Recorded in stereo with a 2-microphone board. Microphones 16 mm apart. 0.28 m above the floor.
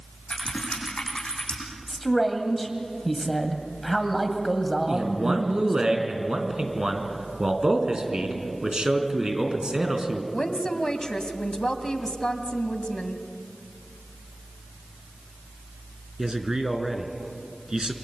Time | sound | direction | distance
0.3 | typing on a keyboard | 75° left (ahead or behind) | 6.5 m
1.9 | a man speaking | 5° left (ahead or behind) | 1.9 m
4.9 | a man speaking | 55° right (ahead or behind) | 3.5 m
10.3 | a woman speaking | 50° left (ahead or behind) | 2 m
16.2 | a man speaking | 55° right (ahead or behind) | 2.5 m